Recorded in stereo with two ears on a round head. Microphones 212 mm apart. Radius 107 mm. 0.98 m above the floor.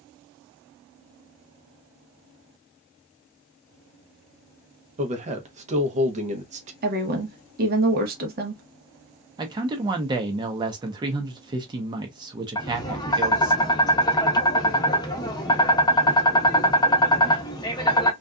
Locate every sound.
5.0 s a man speaking: 30° right (ahead or behind), 0.8 m
6.8 s a woman speaking: 40° right (ahead or behind), 0.9 m
9.4 s a man speaking: 20° right (ahead or behind), 0.6 m
12.6 s tapping: 15° left (ahead or behind), 0.5 m